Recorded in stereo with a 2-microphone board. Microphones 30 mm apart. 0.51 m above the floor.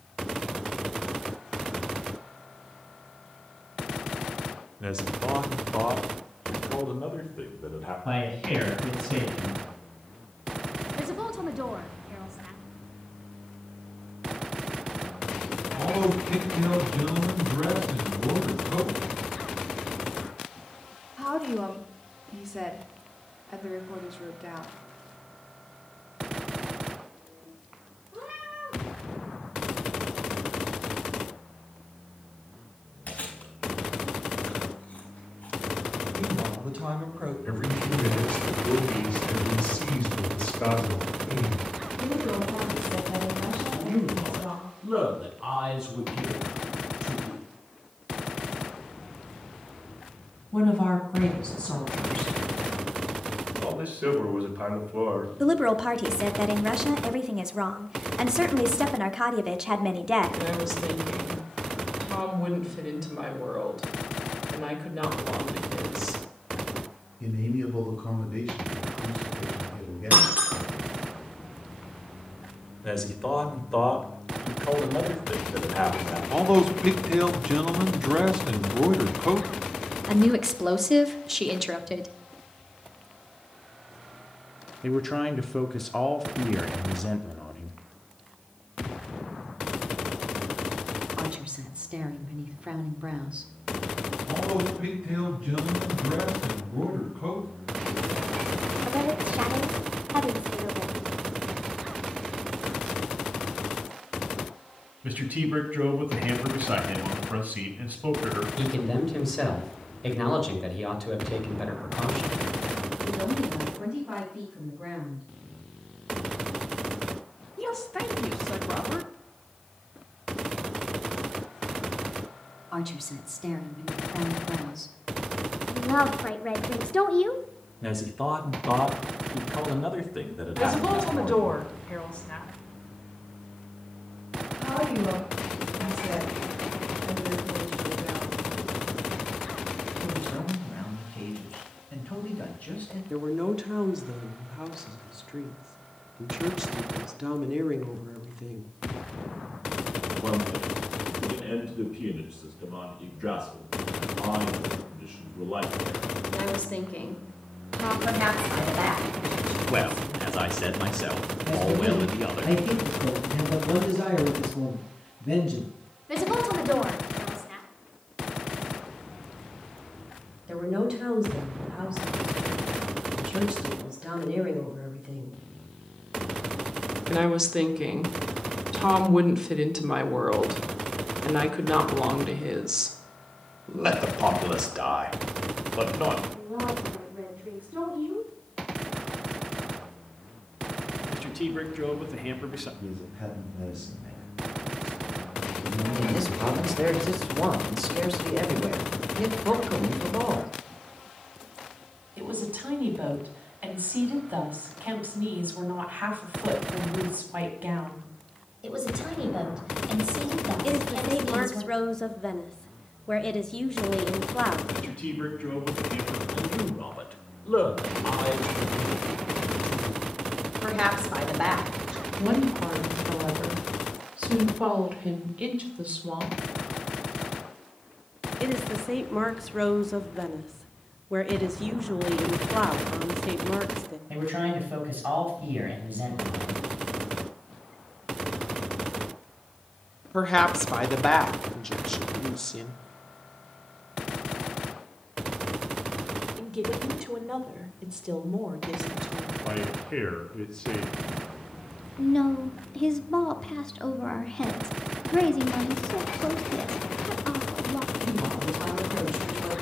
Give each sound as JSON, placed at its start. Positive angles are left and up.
{"t": 4.8, "sound": "a man speaking", "side_deg": -35, "distance_m": 1.0}
{"t": 8.1, "sound": "a man speaking", "side_deg": 5, "distance_m": 4.5}
{"t": 11.0, "sound": "a woman speaking", "side_deg": -20, "distance_m": 0.7}
{"t": 15.8, "sound": "a man speaking", "side_deg": -35, "distance_m": 5.0}
{"t": 21.2, "sound": "a woman speaking", "side_deg": -5, "distance_m": 0.8}
{"t": 28.1, "sound": "a cat meowing", "side_deg": -40, "distance_m": 5.5}
{"t": 33.1, "sound": "chewing", "side_deg": 55, "distance_m": 3.5}
{"t": 36.1, "sound": "a woman speaking", "side_deg": -50, "distance_m": 2.0}
{"t": 37.5, "sound": "a man speaking", "side_deg": 40, "distance_m": 2.5}
{"t": 42.0, "sound": "a woman speaking", "side_deg": -65, "distance_m": 3.0}
{"t": 43.7, "sound": "a man speaking", "side_deg": -20, "distance_m": 4.0}
{"t": 50.5, "sound": "a woman speaking", "side_deg": 30, "distance_m": 3.5}
{"t": 53.6, "sound": "a man speaking", "side_deg": -55, "distance_m": 2.5}
{"t": 55.4, "sound": "a woman speaking", "side_deg": -20, "distance_m": 0.7}
{"t": 60.4, "sound": "a woman speaking", "side_deg": -10, "distance_m": 2.0}
{"t": 67.2, "sound": "a man speaking", "side_deg": 15, "distance_m": 3.0}
{"t": 70.1, "sound": "breaking glass", "side_deg": -55, "distance_m": 5.5}
{"t": 72.8, "sound": "a man speaking", "side_deg": 15, "distance_m": 2.0}
{"t": 76.3, "sound": "a man speaking", "side_deg": -25, "distance_m": 0.8}
{"t": 80.1, "sound": "a woman speaking", "side_deg": -10, "distance_m": 0.7}
{"t": 84.8, "sound": "a man speaking", "side_deg": 5, "distance_m": 0.6}
{"t": 91.2, "sound": "a woman speaking", "side_deg": -40, "distance_m": 1.1}
{"t": 94.3, "sound": "a man speaking", "side_deg": -35, "distance_m": 5.5}
{"t": 98.8, "sound": "a woman speaking", "side_deg": -50, "distance_m": 1.0}
{"t": 105.0, "sound": "a man speaking", "side_deg": -65, "distance_m": 2.5}
{"t": 108.6, "sound": "a man speaking", "side_deg": 5, "distance_m": 2.0}
{"t": 113.0, "sound": "a woman speaking", "side_deg": -35, "distance_m": 5.5}
{"t": 117.6, "sound": "a woman speaking", "side_deg": 5, "distance_m": 0.8}
{"t": 122.7, "sound": "a woman speaking", "side_deg": 0, "distance_m": 1.3}
{"t": 125.7, "sound": "a woman speaking", "side_deg": 30, "distance_m": 0.8}
{"t": 127.8, "sound": "a man speaking", "side_deg": 0, "distance_m": 1.2}
{"t": 130.6, "sound": "a woman speaking", "side_deg": 40, "distance_m": 1.6}
{"t": 134.6, "sound": "a woman speaking", "side_deg": -10, "distance_m": 5.0}
{"t": 140.0, "sound": "a man speaking", "side_deg": 55, "distance_m": 3.0}
{"t": 143.1, "sound": "a woman speaking", "side_deg": -20, "distance_m": 0.9}
{"t": 150.1, "sound": "a man speaking", "side_deg": -25, "distance_m": 5.5}
{"t": 156.3, "sound": "a woman speaking", "side_deg": 55, "distance_m": 1.5}
{"t": 158.0, "sound": "a woman speaking", "side_deg": -65, "distance_m": 2.5}
{"t": 159.7, "sound": "a man speaking", "side_deg": 20, "distance_m": 0.6}
{"t": 161.4, "sound": "a man speaking", "side_deg": 15, "distance_m": 3.0}
{"t": 166.1, "sound": "a woman speaking", "side_deg": -5, "distance_m": 1.7}
{"t": 170.5, "sound": "a woman speaking", "side_deg": -25, "distance_m": 3.5}
{"t": 177.1, "sound": "a woman speaking", "side_deg": -20, "distance_m": 1.1}
{"t": 183.7, "sound": "a man speaking", "side_deg": -25, "distance_m": 1.6}
{"t": 186.3, "sound": "a woman speaking", "side_deg": -60, "distance_m": 4.5}
{"t": 191.1, "sound": "a man speaking", "side_deg": 5, "distance_m": 1.1}
{"t": 192.8, "sound": "a man speaking", "side_deg": -20, "distance_m": 2.5}
{"t": 196.0, "sound": "a man speaking", "side_deg": -10, "distance_m": 1.7}
{"t": 202.2, "sound": "a woman speaking", "side_deg": -75, "distance_m": 2.5}
{"t": 208.6, "sound": "a woman speaking", "side_deg": -25, "distance_m": 2.5}
{"t": 210.6, "sound": "a woman speaking", "side_deg": 20, "distance_m": 0.8}
{"t": 214.7, "sound": "a man speaking", "side_deg": 40, "distance_m": 3.5}
{"t": 216.3, "sound": "a man speaking", "side_deg": 50, "distance_m": 1.7}
{"t": 220.6, "sound": "a woman speaking", "side_deg": -25, "distance_m": 1.6}
{"t": 222.2, "sound": "a woman speaking", "side_deg": -50, "distance_m": 1.7}
{"t": 228.4, "sound": "a woman speaking", "side_deg": -5, "distance_m": 0.6}
{"t": 234.1, "sound": "a man speaking", "side_deg": -70, "distance_m": 4.0}
{"t": 240.1, "sound": "a woman speaking", "side_deg": 15, "distance_m": 0.7}
{"t": 246.4, "sound": "a woman speaking", "side_deg": -20, "distance_m": 1.3}
{"t": 249.4, "sound": "a man speaking", "side_deg": 25, "distance_m": 1.0}
{"t": 252.0, "sound": "a woman speaking", "side_deg": 20, "distance_m": 0.7}
{"t": 258.0, "sound": "a woman speaking", "side_deg": -25, "distance_m": 4.0}